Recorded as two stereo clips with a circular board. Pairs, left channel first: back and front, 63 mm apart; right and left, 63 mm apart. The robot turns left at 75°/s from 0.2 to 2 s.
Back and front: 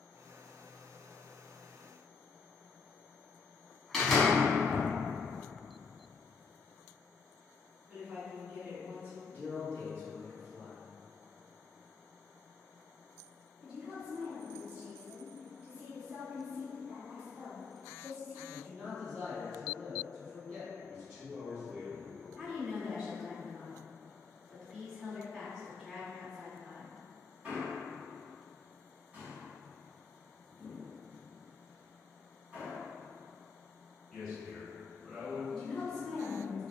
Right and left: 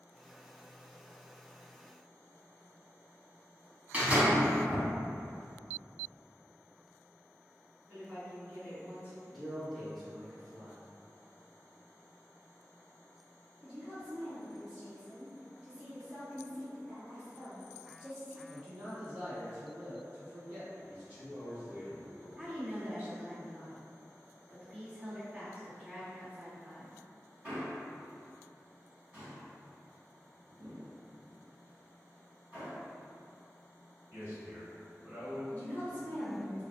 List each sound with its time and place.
3.9 s a door slam: 100° left, 0.9 m
7.9 s a woman speaking: 65° left, 1.8 m
9.3 s a man speaking: straight behind, 1.4 m
13.6 s a woman speaking: 35° left, 1.4 m
18.5 s a man speaking: 135° left, 1.6 m
20.8 s a man speaking: 55° left, 1.3 m
22.4 s a woman speaking: 105° left, 1.7 m
27.4 s a man speaking: 45° left, 1.8 m
34.1 s a man speaking: 95° left, 2.0 m
35.5 s a woman speaking: 110° right, 1.1 m